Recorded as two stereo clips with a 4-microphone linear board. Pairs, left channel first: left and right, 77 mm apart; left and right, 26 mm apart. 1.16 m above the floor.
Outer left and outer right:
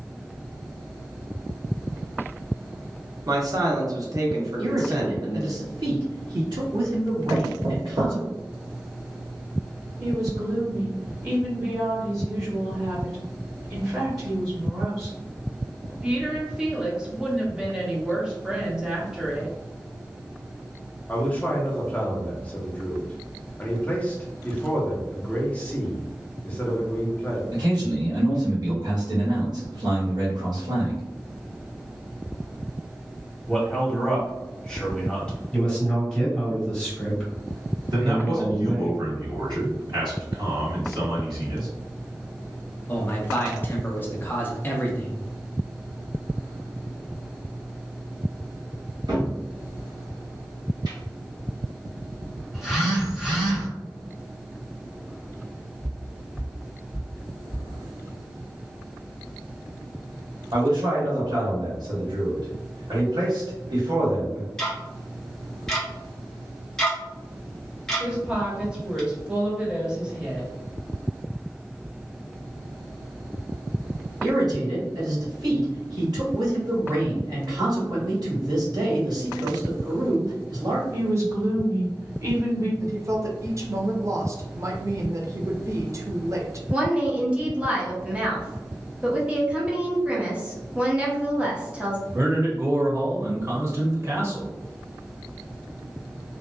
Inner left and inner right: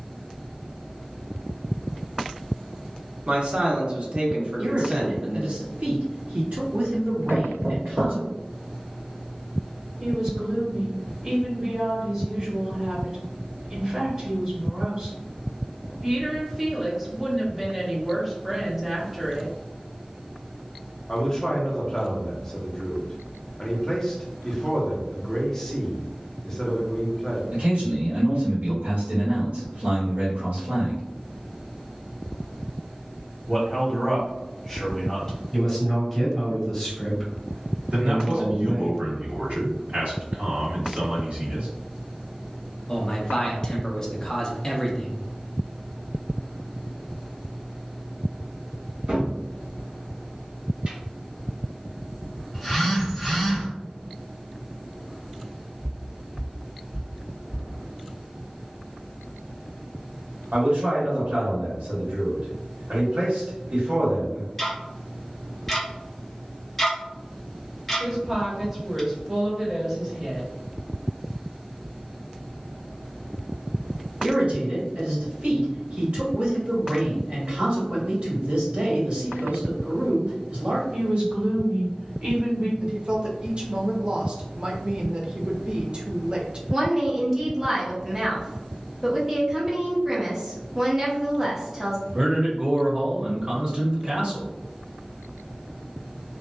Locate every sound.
3.3 s a man speaking: 50° right (ahead or behind), 0.7 m
4.6 s a man speaking: 75° right (ahead or behind), 1.7 m
7.3 s knocking: 75° right (ahead or behind), 1.3 m
10.0 s a woman speaking: 40° right (ahead or behind), 0.9 m
16.0 s a woman speaking: 10° right (ahead or behind), 0.6 m
21.1 s a man speaking: 20° left (ahead or behind), 0.7 m
27.5 s a man speaking: 60° right (ahead or behind), 1.1 m
33.5 s a man speaking: centre (ahead or behind), 0.7 m
35.5 s a man speaking: 10° left (ahead or behind), 1.4 m
37.9 s a man speaking: 70° right (ahead or behind), 1.6 m
42.9 s a man speaking: 25° left (ahead or behind), 0.7 m
49.1 s a cupboard door: 60° right (ahead or behind), 1.4 m
52.5 s a phone buzzing: 5° right (ahead or behind), 0.8 m
55.8 s footsteps: 25° left (ahead or behind), 1.3 m; by 57.7 s 25° right (ahead or behind), 1.5 m
60.5 s a man speaking: 65° right (ahead or behind), 1.3 m
64.6 s ticking: 5° left (ahead or behind), 0.8 m
68.0 s a woman speaking: 10° right (ahead or behind), 1.1 m
74.2 s a man speaking: 65° right (ahead or behind), 1.5 m
80.9 s a woman speaking: 40° right (ahead or behind), 1.1 m
82.8 s a woman speaking: 40° right (ahead or behind), 0.6 m
86.7 s a woman speaking: 15° right (ahead or behind), 0.8 m
92.1 s a man speaking: 40° right (ahead or behind), 1.2 m